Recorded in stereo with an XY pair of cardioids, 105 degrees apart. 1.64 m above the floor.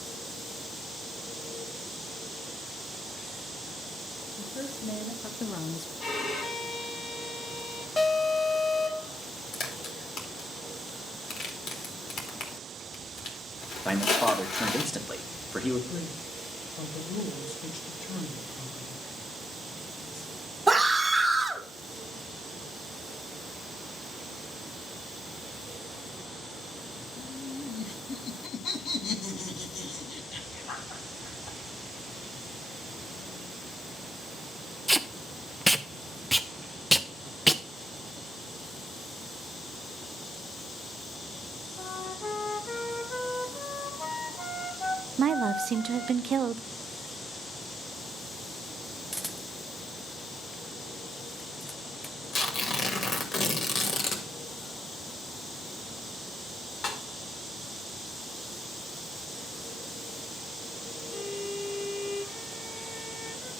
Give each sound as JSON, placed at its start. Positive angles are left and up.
{"t": 4.4, "sound": "a woman speaking", "azimuth_deg": 40, "distance_m": 1.7}
{"t": 6.0, "sound": "a violin", "azimuth_deg": 55, "distance_m": 2.5}
{"t": 8.0, "sound": "an alarm", "azimuth_deg": 30, "distance_m": 1.4}
{"t": 9.5, "sound": "a crack", "azimuth_deg": 65, "distance_m": 2.5}
{"t": 13.8, "sound": "a man speaking", "azimuth_deg": 5, "distance_m": 1.8}
{"t": 15.9, "sound": "a man speaking", "azimuth_deg": 70, "distance_m": 3.0}
{"t": 20.7, "sound": "a scream", "azimuth_deg": -15, "distance_m": 2.0}
{"t": 27.2, "sound": "laughter", "azimuth_deg": 65, "distance_m": 3.0}
{"t": 34.9, "sound": "tape being pulled", "azimuth_deg": 0, "distance_m": 0.7}
{"t": 41.8, "sound": "a flute", "azimuth_deg": 35, "distance_m": 1.5}
{"t": 45.2, "sound": "a woman speaking", "azimuth_deg": -50, "distance_m": 0.5}
{"t": 49.1, "sound": "a camera shutter", "azimuth_deg": 10, "distance_m": 0.9}
{"t": 52.3, "sound": "tearing paper", "azimuth_deg": 45, "distance_m": 2.0}
{"t": 56.8, "sound": "a snare drum", "azimuth_deg": 55, "distance_m": 2.5}
{"t": 61.1, "sound": "a violin", "azimuth_deg": 40, "distance_m": 1.5}